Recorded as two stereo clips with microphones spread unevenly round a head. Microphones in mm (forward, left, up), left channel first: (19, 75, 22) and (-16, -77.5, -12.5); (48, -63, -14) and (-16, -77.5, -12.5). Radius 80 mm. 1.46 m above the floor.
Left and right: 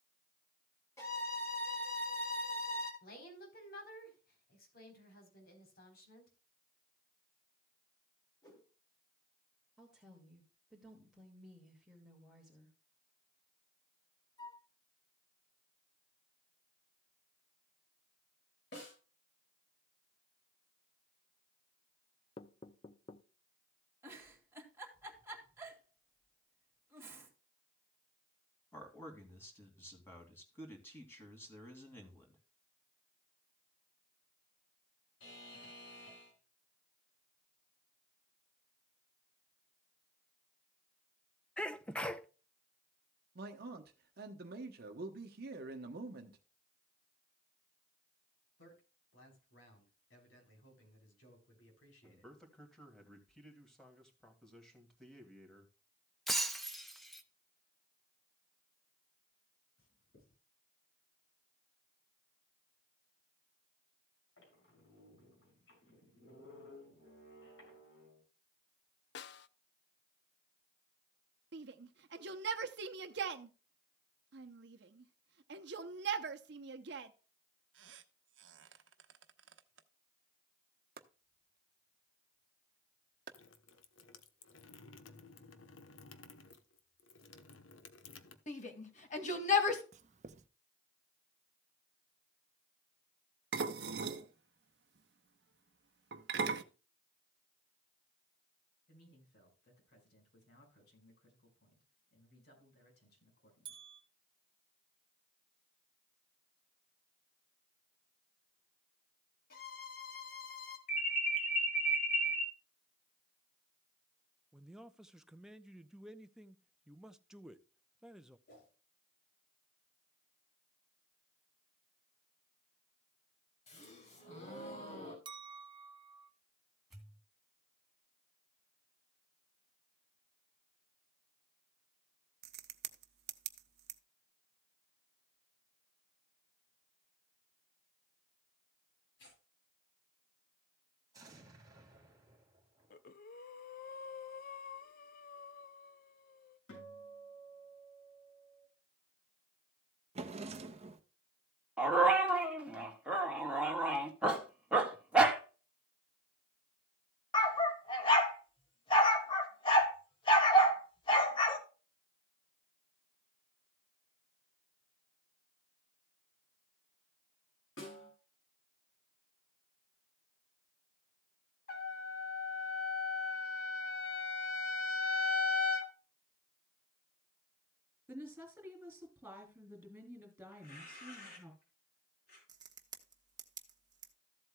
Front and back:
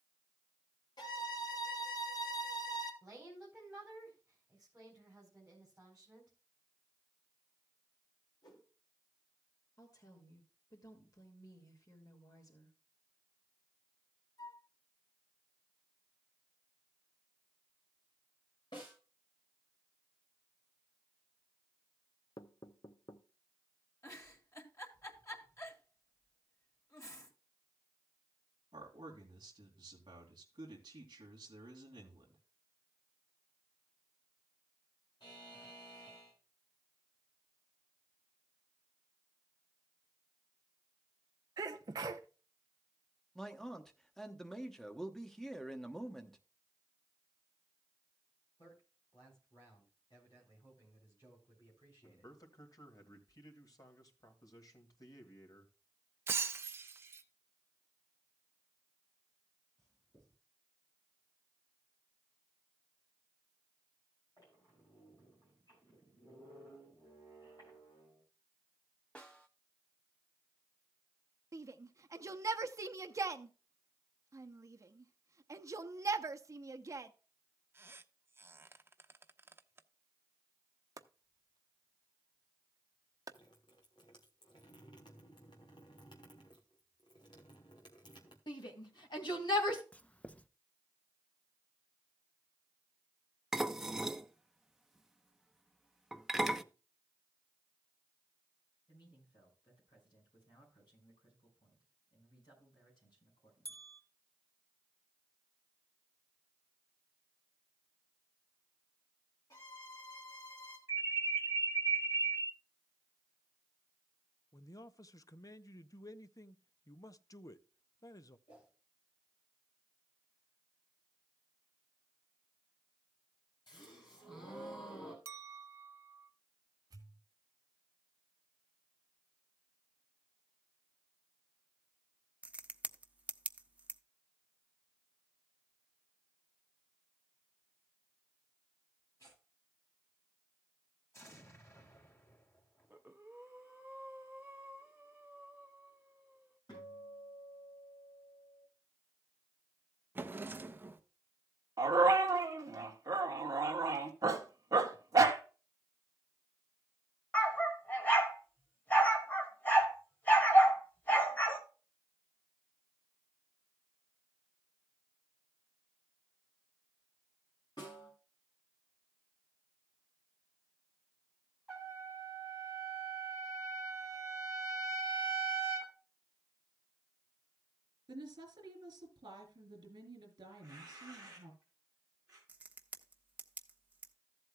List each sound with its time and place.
1.0 s a violin: 5° left, 2.5 m
3.0 s a woman speaking: 110° left, 4 m
8.4 s a whoosh: 10° left, 3 m
9.8 s a woman speaking: 15° right, 2.5 m
14.4 s a flute: 20° left, 0.5 m
18.7 s a snare drum: 60° left, 8 m
22.4 s knocking: 30° left, 0.6 m
24.0 s a giggle: 25° right, 2.5 m
28.7 s a man speaking: 155° left, 2.5 m
35.2 s a buzzer: 65° left, 3.5 m
41.6 s a sneeze: 155° left, 0.7 m
43.4 s a man speaking: 70° right, 1.0 m
48.6 s a man speaking: 70° left, 4 m
52.0 s a man speaking: 10° right, 2.5 m
56.3 s breaking glass: 150° left, 0.7 m
59.8 s writing: 75° left, 9 m
64.4 s a squeak: 75° left, 5.5 m
69.2 s a snare drum: 95° left, 0.5 m
71.5 s a shout: 130° right, 0.8 m
77.7 s a squeak: 120° right, 0.9 m
81.0 s chopping: 140° right, 0.9 m
83.3 s dripping: 65° left, 1.0 m
88.5 s a shout: 30° left, 2.5 m
89.9 s writing: 55° right, 0.7 m
93.5 s dishes clattering: 85° right, 0.8 m
98.9 s a man speaking: 50° left, 5.5 m
103.7 s a bell: 40° right, 2 m
109.5 s a violin: 70° left, 1.9 m
110.9 s an alarm: 120° left, 3 m
114.5 s a man speaking: 10° right, 0.7 m
118.5 s a whoosh: 45° left, 9 m
123.7 s a gasp: 30° left, 5 m
125.2 s a clink: 170° right, 0.7 m
126.9 s a pop: 165° left, 3 m
132.4 s a crack: 95° right, 0.7 m
139.2 s tearing paper: 80° left, 6 m
141.1 s an explosion: 35° right, 2 m
142.9 s breathing: 110° left, 0.7 m
146.7 s a guitar: 70° left, 6.5 m
150.2 s a drawer: 145° right, 0.8 m
151.8 s a dog barking: 165° left, 1.5 m
157.3 s a dog barking: 70° left, 1.5 m
167.8 s a snare drum: 65° left, 7 m
171.7 s a trumpet: 100° left, 2.5 m
178.1 s a woman speaking: 175° left, 3.5 m
180.5 s tearing paper: 110° left, 5.5 m
182.5 s a crack: 165° right, 1.0 m